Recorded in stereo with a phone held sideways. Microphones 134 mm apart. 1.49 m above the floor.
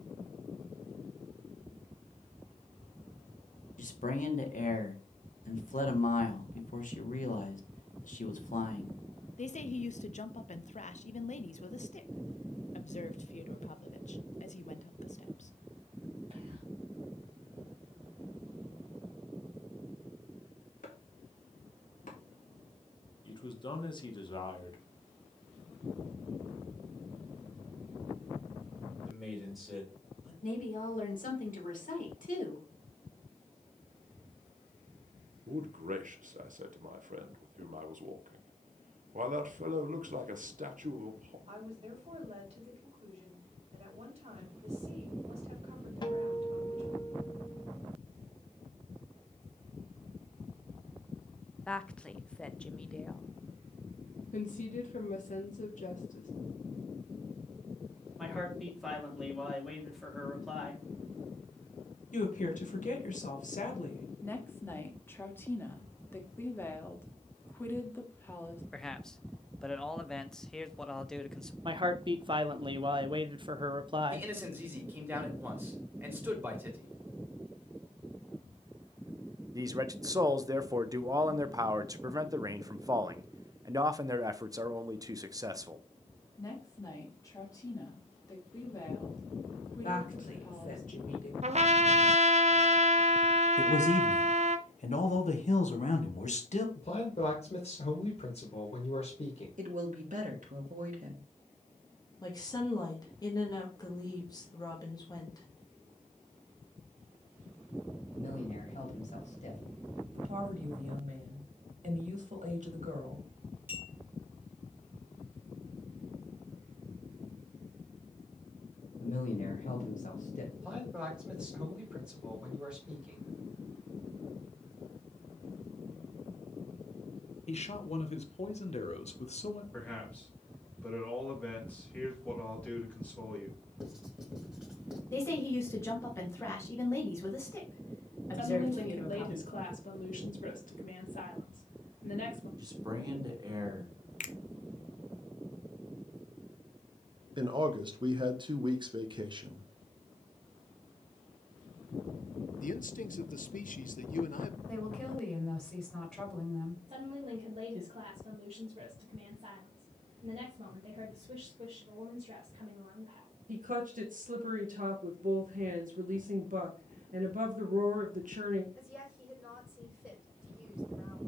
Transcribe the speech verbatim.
She sprang into air and fled a mile before she realized that she was flying. They say he used to jump up and thrash even ladies with a stick, observed Fyodor Pavlovich as he went up the steps. It was done as he desired. The maiden said, "But maybe I'll learn something to recite, too." "Good gracious," I said to my friend with whom I was walking. "Why, that fellow looks like a statue of Apollo." I was therefore led to the conclusion that at one time the sea must have covered the ground on which... "Back, please," said Jimmy Dale. "Conceded from a sense of justice." My heart beat violently while I waited for her reply. "You appear to forget yourself, sadly." Next night, Troutina, thickly veiled, quitted the palace. Perhaps, but at all events, here's what I'll do to console. My heart beat violently while I waited for her reply. The innocent Zizi came down at once and stood by Titi. These wretched souls therefore do all in their power to prevent the rain from falling, and often their efforts are only too successful. Next night, Troutina, thickly veiled, "Back, please," said Jimmy Dale. It was evening, and although the hills around him were still... Apply the blacksmith's homely principle when you are speaking. It will be better to avoid him. Like sunlight, in and out the leaves the robins went. The millionaire held himself stiff. The poverty of the young man, and the youthful age of the girl. The millionaire held himself stiff. Apply the blacksmith's homely principle when you are speaking. He shot one of his poisoned arrows with so much... Perhaps, but at all events, here's what I'll do to console you. They say he used to jump up and thrash even ladies with a stick. Suddenly Lincoln laid his clasp on Lucian's wrist to command silence. And the next one... Sprang into air. In August, we had two weeks vacation. The instincts of the species that you and I... They will kill thee and thou cease not troubling them. Suddenly Lincoln laid his clasp on Lucian's wrist to command silence. In the next moment they heard the swish-swish of a woman's dress coming along the path. He clutched its slippery top with both hands, releasing Buck, and above the roar of the churning... As yet he had not seen fit to use the round.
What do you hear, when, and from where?
3.8 s a man speaking: 75° left (ahead or behind), 1.3 m
9.4 s a woman speaking: 65° left (ahead or behind), 0.8 m
16.3 s whispering: 45° right (ahead or behind), 0.9 m
20.8 s chopping: 80° left, 2 m
23.2 s a man speaking: 35° left (ahead or behind), 1.4 m
29.0 s a man speaking: centre (ahead or behind), 4.5 m
30.4 s a woman speaking: 85° left, 2.5 m
35.5 s a man speaking: 75° right (ahead or behind), 1.2 m
41.5 s a woman speaking: 55° right (ahead or behind), 3.5 m
46.0 s a guitar: 35° left (ahead or behind), 1.0 m
51.7 s a woman speaking: 10° left (ahead or behind), 0.6 m
54.3 s a woman speaking: 70° left (ahead or behind), 1.1 m
58.2 s a man speaking: centre (ahead or behind), 3 m
62.1 s a woman speaking: 70° left (ahead or behind), 1.9 m
64.2 s a woman speaking: 15° left (ahead or behind), 1.4 m
68.7 s a man speaking: 5° left (ahead or behind), 0.7 m
71.6 s a man speaking: 40° right (ahead or behind), 0.7 m
74.1 s a man speaking: 15° right (ahead or behind), 2 m
79.5 s a man speaking: 25° right (ahead or behind), 0.6 m
86.4 s a woman speaking: 25° left (ahead or behind), 3 m
89.8 s a woman speaking: 80° left, 3 m
91.4 s a trumpet: 55° right (ahead or behind), 0.6 m
93.6 s a man speaking: 65° left (ahead or behind), 1.6 m
96.8 s a man speaking: 55° left (ahead or behind), 1.7 m
99.6 s a woman speaking: 75° right (ahead or behind), 1.4 m
102.2 s a woman speaking: 30° left (ahead or behind), 1.8 m
108.1 s a man speaking: 60° left (ahead or behind), 3 m
110.1 s a woman speaking: 70° right (ahead or behind), 2.5 m
113.7 s a clink: 15° right (ahead or behind), 3 m
119.0 s a man speaking: 75° left (ahead or behind), 1.3 m
120.5 s a man speaking: 5° right (ahead or behind), 4.5 m
127.5 s a man speaking: 55° left (ahead or behind), 1.1 m
129.7 s a man speaking: 10° left (ahead or behind), 3.5 m
133.8 s writing: 5° right (ahead or behind), 2 m
135.1 s a woman speaking: 20° left (ahead or behind), 2.5 m
138.3 s a woman speaking: 85° left, 2.5 m
142.6 s a man speaking: 30° right (ahead or behind), 1.8 m
144.2 s a finger snap: 70° left (ahead or behind), 0.6 m
147.4 s a man speaking: 35° right (ahead or behind), 1.0 m
152.6 s a man speaking: 85° left, 0.7 m
154.7 s a woman speaking: 5° left (ahead or behind), 4.5 m
156.9 s a woman speaking: 50° right (ahead or behind), 2 m
163.5 s a woman speaking: 85° right, 1.3 m
168.7 s a woman speaking: centre (ahead or behind), 4.5 m